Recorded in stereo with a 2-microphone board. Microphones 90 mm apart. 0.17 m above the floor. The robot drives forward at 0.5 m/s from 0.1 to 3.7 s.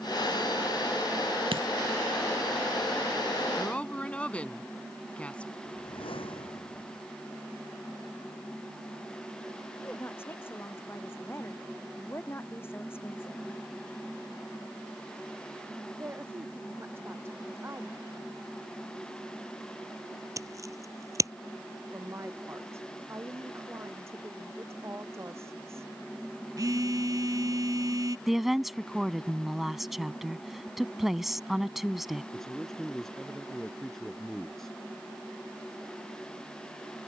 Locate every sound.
1.5 s a dropped coin: 80° right
3.6 s a woman speaking: 15° left (ahead or behind)
5.7 s a whoosh: 80° left
9.8 s a woman speaking: 25° left (ahead or behind)
16.0 s a woman speaking: 25° right (ahead or behind)
20.4 s scissors: 35° right (ahead or behind)
21.9 s a woman speaking: 30° right (ahead or behind)
26.6 s a phone buzzing: 45° right (ahead or behind)
28.3 s a woman speaking: centre (ahead or behind)
32.3 s a man speaking: 5° left (ahead or behind)